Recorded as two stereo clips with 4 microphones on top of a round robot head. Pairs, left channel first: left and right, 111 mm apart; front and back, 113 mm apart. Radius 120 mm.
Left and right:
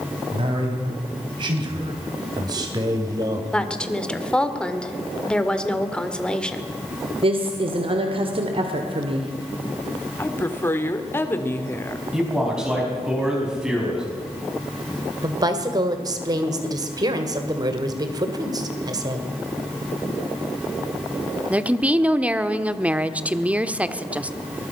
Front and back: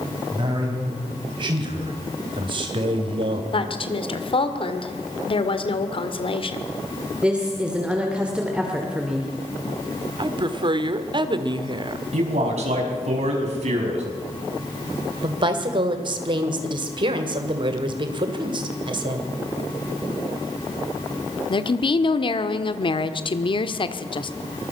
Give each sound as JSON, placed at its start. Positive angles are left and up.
{"t": 0.3, "sound": "a man speaking", "azimuth_deg": -130, "distance_m": 4.5}
{"t": 3.5, "sound": "a woman speaking", "azimuth_deg": 10, "distance_m": 2.0}
{"t": 7.2, "sound": "a woman speaking", "azimuth_deg": -100, "distance_m": 2.0}
{"t": 10.2, "sound": "a woman speaking", "azimuth_deg": 155, "distance_m": 1.7}
{"t": 12.1, "sound": "a man speaking", "azimuth_deg": -175, "distance_m": 5.0}
{"t": 15.2, "sound": "a woman speaking", "azimuth_deg": -140, "distance_m": 2.0}
{"t": 21.5, "sound": "a woman speaking", "azimuth_deg": -15, "distance_m": 1.3}